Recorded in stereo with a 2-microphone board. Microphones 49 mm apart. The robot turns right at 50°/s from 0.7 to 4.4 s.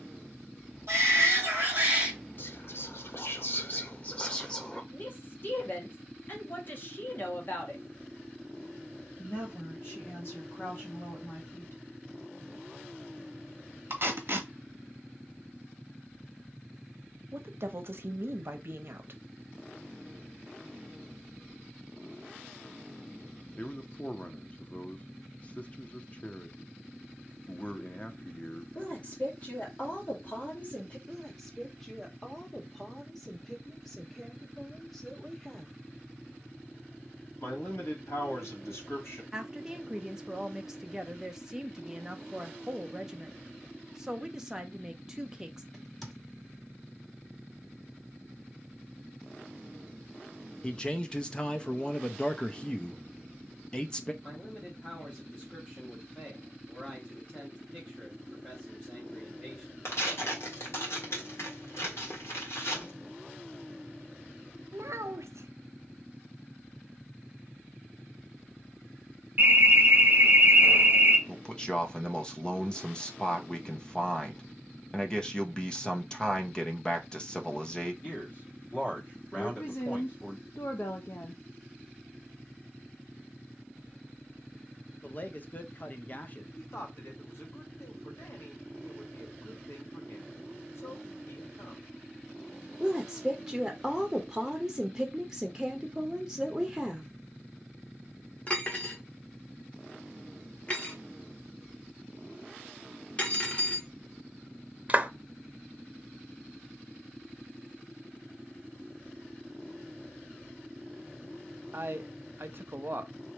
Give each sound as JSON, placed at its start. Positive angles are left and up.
{"t": 0.9, "sound": "a shout", "azimuth_deg": -95, "distance_m": 1.8}
{"t": 2.4, "sound": "whispering", "azimuth_deg": 55, "distance_m": 1.0}
{"t": 4.9, "sound": "a woman speaking", "side_deg": 45, "distance_m": 1.5}
{"t": 9.2, "sound": "a woman speaking", "side_deg": 50, "distance_m": 2.0}
{"t": 13.9, "sound": "tape being pulled", "side_deg": -50, "distance_m": 1.6}
{"t": 17.3, "sound": "a woman speaking", "side_deg": -60, "distance_m": 0.9}
{"t": 23.6, "sound": "a man speaking", "side_deg": 25, "distance_m": 0.7}
{"t": 28.8, "sound": "a woman speaking", "side_deg": 30, "distance_m": 1.9}
{"t": 31.1, "sound": "a woman speaking", "side_deg": 10, "distance_m": 1.6}
{"t": 37.4, "sound": "a man speaking", "side_deg": 70, "distance_m": 1.9}
{"t": 39.3, "sound": "a woman speaking", "side_deg": -10, "distance_m": 0.7}
{"t": 45.7, "sound": "a crack", "side_deg": 5, "distance_m": 1.9}
{"t": 50.6, "sound": "a man speaking", "side_deg": 20, "distance_m": 0.6}
{"t": 54.2, "sound": "a man speaking", "side_deg": 25, "distance_m": 1.5}
{"t": 59.9, "sound": "tearing paper", "side_deg": 65, "distance_m": 1.6}
{"t": 64.7, "sound": "a child speaking", "side_deg": -85, "distance_m": 0.7}
{"t": 69.4, "sound": "an alarm", "side_deg": -45, "distance_m": 1.1}
{"t": 71.3, "sound": "a man speaking", "side_deg": 20, "distance_m": 0.8}
{"t": 78.0, "sound": "a man speaking", "side_deg": 40, "distance_m": 1.3}
{"t": 79.4, "sound": "a woman speaking", "side_deg": 55, "distance_m": 0.8}
{"t": 85.0, "sound": "a man speaking", "side_deg": 35, "distance_m": 0.7}
{"t": 86.5, "sound": "a man speaking", "side_deg": 65, "distance_m": 1.5}
{"t": 92.8, "sound": "a woman speaking", "side_deg": -10, "distance_m": 0.7}
{"t": 98.5, "sound": "cutlery clinking", "side_deg": 30, "distance_m": 1.2}
{"t": 104.9, "sound": "a clap", "side_deg": -35, "distance_m": 0.6}
{"t": 111.7, "sound": "a man speaking", "side_deg": -50, "distance_m": 0.6}